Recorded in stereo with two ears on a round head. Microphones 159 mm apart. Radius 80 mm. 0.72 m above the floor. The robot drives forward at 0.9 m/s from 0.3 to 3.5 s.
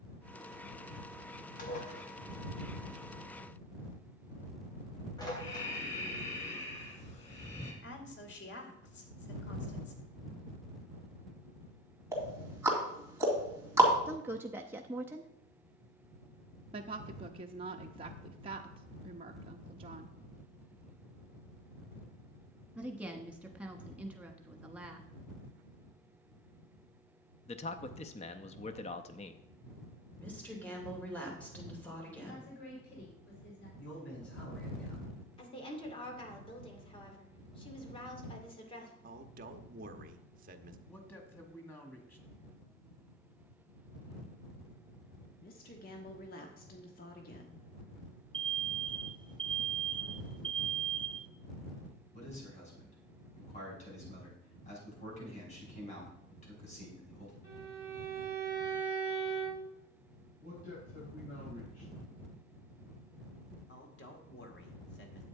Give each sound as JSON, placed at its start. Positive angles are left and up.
{"t": 1.6, "sound": "dishes clattering", "side_deg": 50, "distance_m": 1.7}
{"t": 5.4, "sound": "breathing", "side_deg": 35, "distance_m": 2.5}
{"t": 7.8, "sound": "a woman speaking", "side_deg": 65, "distance_m": 2.0}
{"t": 12.1, "sound": "ticking", "side_deg": -15, "distance_m": 2.5}
{"t": 14.1, "sound": "a woman speaking", "side_deg": -10, "distance_m": 0.6}
{"t": 16.7, "sound": "a woman speaking", "side_deg": -30, "distance_m": 0.6}
{"t": 22.8, "sound": "a woman speaking", "side_deg": -5, "distance_m": 1.2}
{"t": 27.5, "sound": "a man speaking", "side_deg": 35, "distance_m": 0.7}
{"t": 30.2, "sound": "a woman speaking", "side_deg": 10, "distance_m": 3.5}
{"t": 32.3, "sound": "a woman speaking", "side_deg": 60, "distance_m": 2.5}
{"t": 33.8, "sound": "a man speaking", "side_deg": 70, "distance_m": 6.0}
{"t": 35.4, "sound": "a woman speaking", "side_deg": 30, "distance_m": 2.5}
{"t": 39.0, "sound": "a man speaking", "side_deg": -50, "distance_m": 1.0}
{"t": 40.9, "sound": "a man speaking", "side_deg": 10, "distance_m": 1.5}
{"t": 45.4, "sound": "a woman speaking", "side_deg": 55, "distance_m": 1.2}
{"t": 48.3, "sound": "an alarm", "side_deg": -25, "distance_m": 0.6}
{"t": 52.1, "sound": "a man speaking", "side_deg": 40, "distance_m": 5.5}
{"t": 57.4, "sound": "a violin", "side_deg": 70, "distance_m": 4.5}
{"t": 60.4, "sound": "a man speaking", "side_deg": 50, "distance_m": 4.5}
{"t": 63.7, "sound": "a man speaking", "side_deg": 65, "distance_m": 2.0}